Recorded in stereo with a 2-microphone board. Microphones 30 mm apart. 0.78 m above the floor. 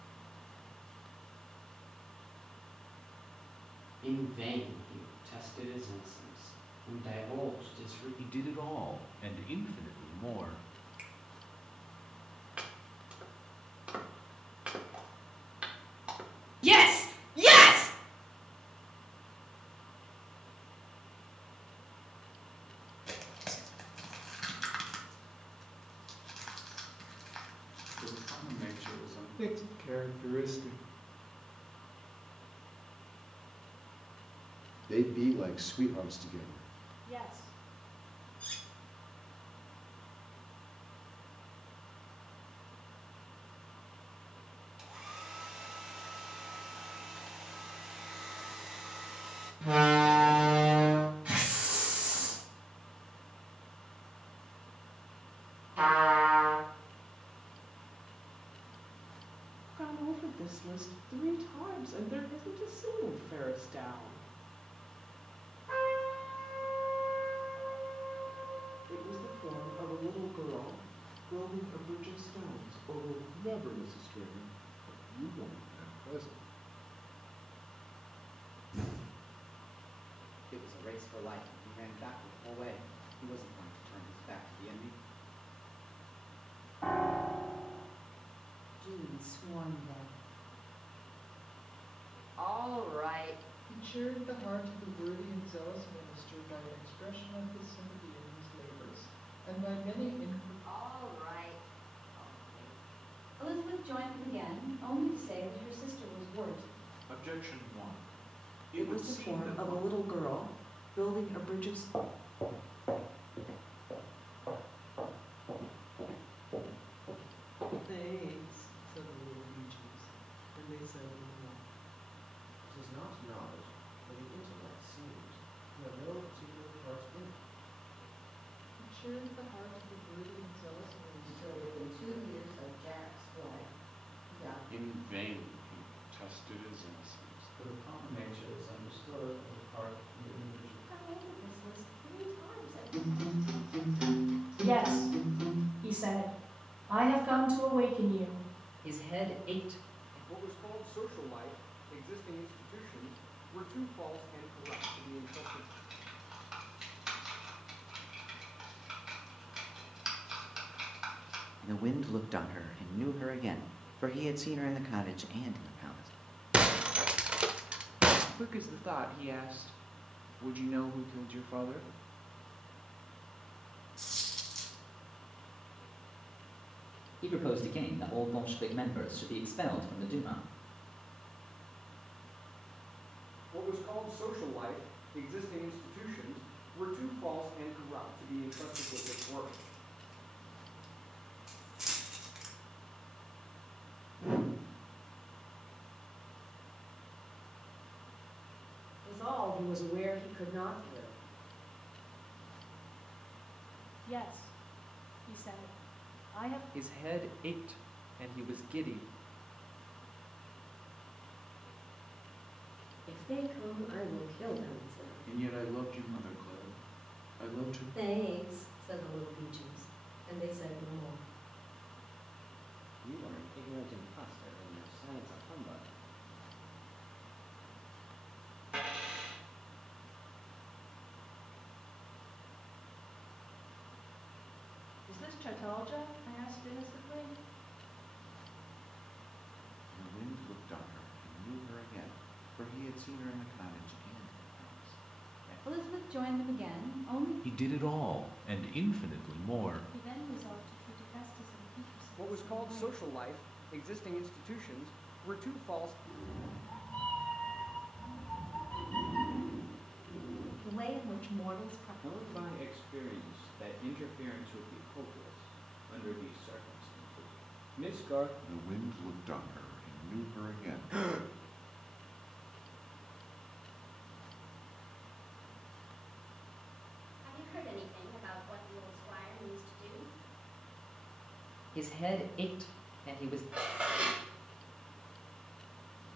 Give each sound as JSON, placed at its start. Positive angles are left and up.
{"t": 4.0, "sound": "a man speaking", "side_deg": -55, "distance_m": 2.5}
{"t": 8.2, "sound": "a man speaking", "side_deg": 55, "distance_m": 0.9}
{"t": 11.0, "sound": "a finger snap", "side_deg": -55, "distance_m": 1.2}
{"t": 12.6, "sound": "chopping", "side_deg": -40, "distance_m": 1.4}
{"t": 16.6, "sound": "a shout", "side_deg": -20, "distance_m": 1.0}
{"t": 23.1, "sound": "tearing paper", "side_deg": 10, "distance_m": 1.3}
{"t": 28.0, "sound": "a man speaking", "side_deg": -5, "distance_m": 1.7}
{"t": 29.4, "sound": "a man speaking", "side_deg": -5, "distance_m": 1.5}
{"t": 34.9, "sound": "a man speaking", "side_deg": 5, "distance_m": 1.2}
{"t": 37.1, "sound": "a woman speaking", "side_deg": -10, "distance_m": 1.0}
{"t": 38.4, "sound": "cutlery clinking", "side_deg": 45, "distance_m": 1.2}
{"t": 44.8, "sound": "a hair dryer", "side_deg": -20, "distance_m": 1.4}
{"t": 49.6, "sound": "a door slam", "side_deg": -25, "distance_m": 1.0}
{"t": 51.2, "sound": "a hiss", "side_deg": -50, "distance_m": 3.5}
{"t": 55.8, "sound": "a trumpet", "side_deg": -75, "distance_m": 3.0}
{"t": 59.8, "sound": "a woman speaking", "side_deg": -30, "distance_m": 1.4}
{"t": 65.7, "sound": "a trumpet", "side_deg": 30, "distance_m": 2.0}
{"t": 68.9, "sound": "a woman speaking", "side_deg": -50, "distance_m": 1.7}
{"t": 73.3, "sound": "a man speaking", "side_deg": -20, "distance_m": 1.1}
{"t": 78.7, "sound": "an explosion", "side_deg": -5, "distance_m": 2.0}
{"t": 80.5, "sound": "a man speaking", "side_deg": 60, "distance_m": 1.3}
{"t": 86.8, "sound": "a piano", "side_deg": 20, "distance_m": 2.0}
{"t": 88.8, "sound": "a woman speaking", "side_deg": 40, "distance_m": 1.4}
{"t": 92.4, "sound": "a woman speaking", "side_deg": -40, "distance_m": 0.9}
{"t": 93.7, "sound": "a woman speaking", "side_deg": 65, "distance_m": 2.5}
{"t": 100.6, "sound": "a woman speaking", "side_deg": -40, "distance_m": 2.5}
{"t": 103.4, "sound": "a woman speaking", "side_deg": -75, "distance_m": 4.0}
{"t": 107.1, "sound": "a man speaking", "side_deg": -65, "distance_m": 2.5}
{"t": 108.8, "sound": "a woman speaking", "side_deg": 55, "distance_m": 1.4}
{"t": 111.9, "sound": "footsteps", "side_deg": 65, "distance_m": 1.6}
{"t": 117.9, "sound": "a woman speaking", "side_deg": 55, "distance_m": 2.0}
{"t": 122.6, "sound": "a man speaking", "side_deg": -80, "distance_m": 4.0}
{"t": 128.8, "sound": "a woman speaking", "side_deg": 45, "distance_m": 2.5}
{"t": 131.2, "sound": "a woman speaking", "side_deg": -20, "distance_m": 3.0}
{"t": 134.7, "sound": "a man speaking", "side_deg": -45, "distance_m": 1.2}
{"t": 137.6, "sound": "a man speaking", "side_deg": -45, "distance_m": 4.0}
{"t": 140.9, "sound": "a woman speaking", "side_deg": -65, "distance_m": 2.0}
{"t": 142.9, "sound": "a guitar", "side_deg": -35, "distance_m": 3.0}
{"t": 144.6, "sound": "a woman speaking", "side_deg": -60, "distance_m": 2.0}
{"t": 148.8, "sound": "a man speaking", "side_deg": -50, "distance_m": 2.5}
{"t": 150.3, "sound": "a man speaking", "side_deg": 50, "distance_m": 1.7}
{"t": 154.7, "sound": "keys jangling", "side_deg": -20, "distance_m": 3.0}
{"t": 161.6, "sound": "a man speaking", "side_deg": -5, "distance_m": 0.7}
{"t": 166.5, "sound": "breaking glass", "side_deg": -40, "distance_m": 0.5}
{"t": 168.4, "sound": "a woman speaking", "side_deg": -60, "distance_m": 0.8}
{"t": 174.0, "sound": "a dropped coin", "side_deg": 10, "distance_m": 1.5}
{"t": 177.2, "sound": "a man speaking", "side_deg": 60, "distance_m": 1.5}
{"t": 183.5, "sound": "a man speaking", "side_deg": -65, "distance_m": 1.7}
{"t": 188.5, "sound": "keys jangling", "side_deg": -15, "distance_m": 1.4}
{"t": 194.2, "sound": "a whoosh", "side_deg": -40, "distance_m": 2.5}
{"t": 199.1, "sound": "a woman speaking", "side_deg": -15, "distance_m": 2.0}
{"t": 204.1, "sound": "a woman speaking", "side_deg": 65, "distance_m": 0.9}
{"t": 206.7, "sound": "a man speaking", "side_deg": -50, "distance_m": 0.6}
{"t": 213.1, "sound": "a woman speaking", "side_deg": 0, "distance_m": 1.9}
{"t": 215.3, "sound": "a woman speaking", "side_deg": 15, "distance_m": 1.5}
{"t": 217.9, "sound": "a woman speaking", "side_deg": -40, "distance_m": 3.0}
{"t": 223.0, "sound": "a man speaking", "side_deg": -20, "distance_m": 0.9}
{"t": 228.7, "sound": "a dropped coin", "side_deg": -45, "distance_m": 3.5}
{"t": 235.1, "sound": "a woman speaking", "side_deg": 60, "distance_m": 1.8}
{"t": 239.9, "sound": "a man speaking", "side_deg": 50, "distance_m": 1.1}
{"t": 245.7, "sound": "a woman speaking", "side_deg": -35, "distance_m": 1.3}
{"t": 247.4, "sound": "a man speaking", "side_deg": 25, "distance_m": 0.7}
{"t": 249.9, "sound": "a woman speaking", "side_deg": 60, "distance_m": 2.5}
{"t": 252.2, "sound": "a man speaking", "side_deg": 25, "distance_m": 0.6}
{"t": 256.1, "sound": "a cat meowing", "side_deg": 80, "distance_m": 2.5}
{"t": 260.6, "sound": "a woman speaking", "side_deg": 50, "distance_m": 1.5}
{"t": 262.0, "sound": "a man speaking", "side_deg": -40, "distance_m": 1.1}
{"t": 268.4, "sound": "a man speaking", "side_deg": -10, "distance_m": 0.9}
{"t": 270.9, "sound": "a gasp", "side_deg": -35, "distance_m": 0.5}
{"t": 277.2, "sound": "a woman speaking", "side_deg": -70, "distance_m": 4.0}
{"t": 281.8, "sound": "a man speaking", "side_deg": 35, "distance_m": 1.0}
{"t": 283.5, "sound": "dishes clattering", "side_deg": -45, "distance_m": 1.8}